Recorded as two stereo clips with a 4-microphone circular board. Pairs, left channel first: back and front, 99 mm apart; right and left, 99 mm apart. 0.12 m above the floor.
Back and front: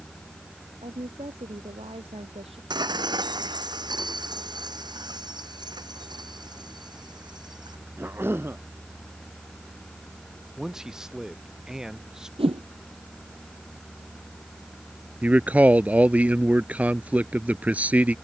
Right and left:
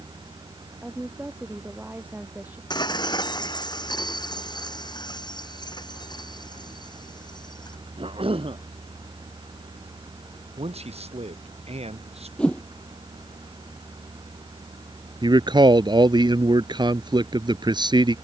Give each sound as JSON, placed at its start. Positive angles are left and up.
{"t": 0.8, "sound": "a woman speaking", "azimuth_deg": 15}
{"t": 2.7, "sound": "dishes clattering", "azimuth_deg": -45}
{"t": 8.0, "sound": "a cough", "azimuth_deg": 65}
{"t": 10.6, "sound": "a man speaking", "azimuth_deg": 85}
{"t": 12.4, "sound": "a whoosh", "azimuth_deg": -10}
{"t": 15.2, "sound": "a man speaking", "azimuth_deg": 70}